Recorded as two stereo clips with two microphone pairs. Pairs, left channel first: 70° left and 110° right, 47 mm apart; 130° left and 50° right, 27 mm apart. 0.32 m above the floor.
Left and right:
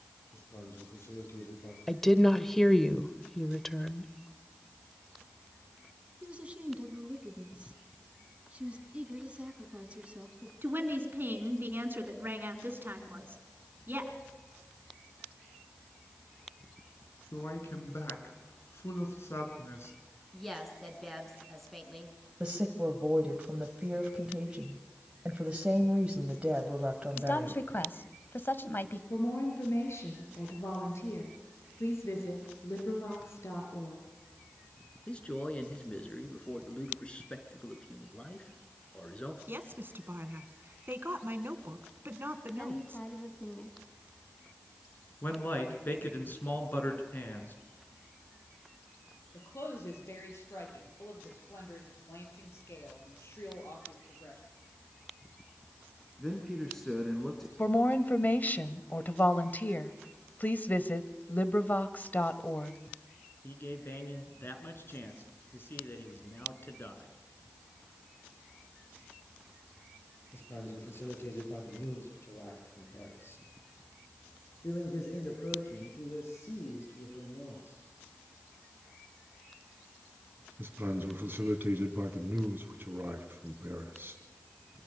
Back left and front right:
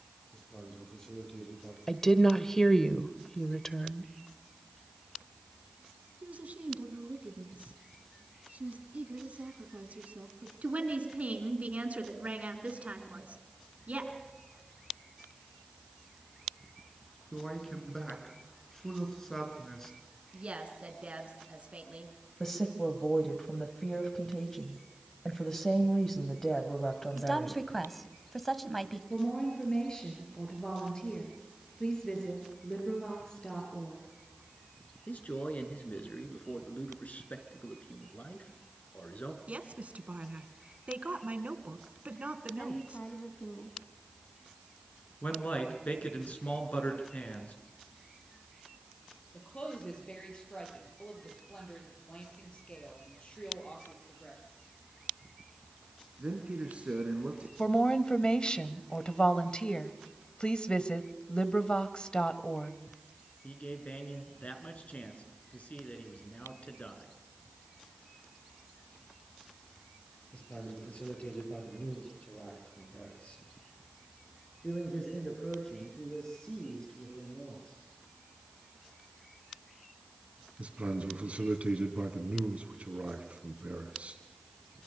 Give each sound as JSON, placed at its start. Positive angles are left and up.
{"t": 0.3, "sound": "a man speaking", "azimuth_deg": 60, "distance_m": 8.5}
{"t": 1.9, "sound": "a woman speaking", "azimuth_deg": 135, "distance_m": 1.1}
{"t": 6.2, "sound": "a woman speaking", "azimuth_deg": -50, "distance_m": 3.5}
{"t": 10.6, "sound": "a woman speaking", "azimuth_deg": -70, "distance_m": 3.5}
{"t": 17.3, "sound": "a man speaking", "azimuth_deg": 55, "distance_m": 5.0}
{"t": 20.3, "sound": "a woman speaking", "azimuth_deg": -15, "distance_m": 4.5}
{"t": 22.4, "sound": "a woman speaking", "azimuth_deg": -170, "distance_m": 2.0}
{"t": 27.1, "sound": "a woman speaking", "azimuth_deg": 45, "distance_m": 1.6}
{"t": 29.1, "sound": "a woman speaking", "azimuth_deg": 70, "distance_m": 6.0}
{"t": 35.1, "sound": "a man speaking", "azimuth_deg": 135, "distance_m": 4.0}
{"t": 39.5, "sound": "a woman speaking", "azimuth_deg": -75, "distance_m": 2.5}
{"t": 42.5, "sound": "a woman speaking", "azimuth_deg": 130, "distance_m": 2.0}
{"t": 45.2, "sound": "a man speaking", "azimuth_deg": 115, "distance_m": 4.5}
{"t": 49.3, "sound": "a woman speaking", "azimuth_deg": 85, "distance_m": 7.0}
{"t": 56.2, "sound": "a man speaking", "azimuth_deg": -15, "distance_m": 3.0}
{"t": 57.6, "sound": "a woman speaking", "azimuth_deg": 95, "distance_m": 1.5}
{"t": 63.4, "sound": "a man speaking", "azimuth_deg": 100, "distance_m": 4.5}
{"t": 70.3, "sound": "a man speaking", "azimuth_deg": 100, "distance_m": 8.5}
{"t": 74.6, "sound": "a man speaking", "azimuth_deg": 70, "distance_m": 5.5}
{"t": 80.6, "sound": "a man speaking", "azimuth_deg": -70, "distance_m": 2.5}